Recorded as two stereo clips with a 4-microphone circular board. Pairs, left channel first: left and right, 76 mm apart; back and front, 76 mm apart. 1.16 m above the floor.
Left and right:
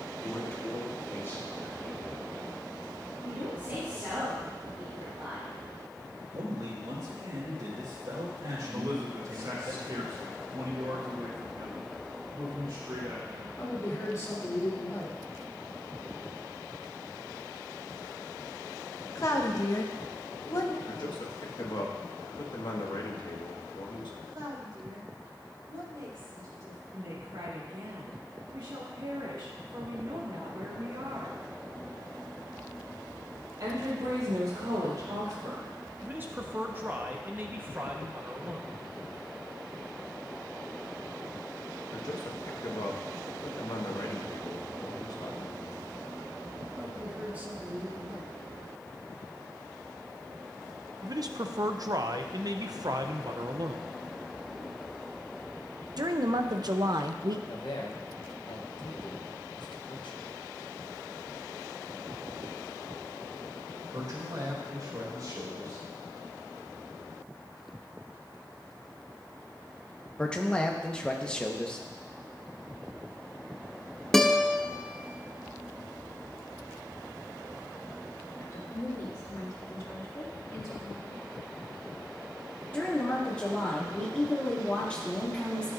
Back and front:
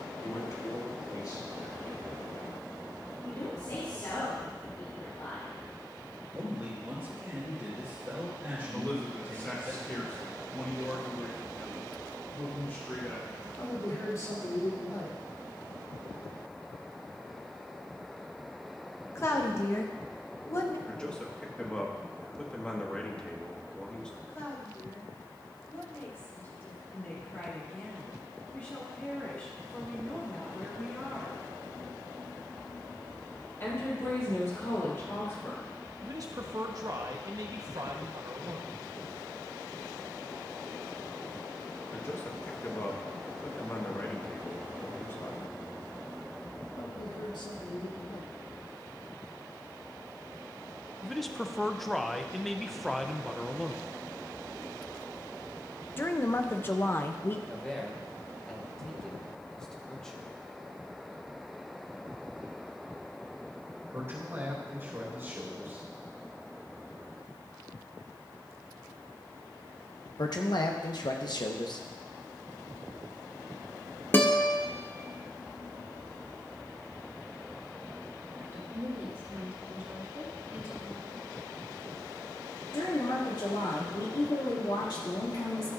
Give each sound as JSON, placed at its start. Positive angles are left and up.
{"t": 0.2, "sound": "a man speaking", "azimuth_deg": 145, "distance_m": 3.5}
{"t": 3.2, "sound": "a woman speaking", "azimuth_deg": -155, "distance_m": 3.0}
{"t": 6.3, "sound": "a man speaking", "azimuth_deg": -70, "distance_m": 4.0}
{"t": 8.7, "sound": "a man speaking", "azimuth_deg": -115, "distance_m": 3.5}
{"t": 13.6, "sound": "a man speaking", "azimuth_deg": 140, "distance_m": 3.0}
{"t": 19.1, "sound": "a woman speaking", "azimuth_deg": 130, "distance_m": 1.4}
{"t": 20.9, "sound": "a man speaking", "azimuth_deg": 105, "distance_m": 1.6}
{"t": 24.3, "sound": "a woman speaking", "azimuth_deg": -120, "distance_m": 4.5}
{"t": 26.9, "sound": "a woman speaking", "azimuth_deg": -110, "distance_m": 1.8}
{"t": 33.6, "sound": "a woman speaking", "azimuth_deg": -125, "distance_m": 4.5}
{"t": 36.0, "sound": "a man speaking", "azimuth_deg": -30, "distance_m": 1.1}
{"t": 41.9, "sound": "a man speaking", "azimuth_deg": 125, "distance_m": 1.4}
{"t": 46.8, "sound": "a man speaking", "azimuth_deg": -160, "distance_m": 1.4}
{"t": 51.0, "sound": "a man speaking", "azimuth_deg": -90, "distance_m": 0.6}
{"t": 56.0, "sound": "a woman speaking", "azimuth_deg": -120, "distance_m": 0.7}
{"t": 57.5, "sound": "a man speaking", "azimuth_deg": 100, "distance_m": 0.9}
{"t": 63.9, "sound": "a man speaking", "azimuth_deg": -55, "distance_m": 4.0}
{"t": 70.2, "sound": "a man speaking", "azimuth_deg": 165, "distance_m": 1.1}
{"t": 74.1, "sound": "a guitar", "azimuth_deg": 170, "distance_m": 0.7}
{"t": 78.4, "sound": "a woman speaking", "azimuth_deg": 40, "distance_m": 2.0}
{"t": 82.7, "sound": "a woman speaking", "azimuth_deg": 165, "distance_m": 2.5}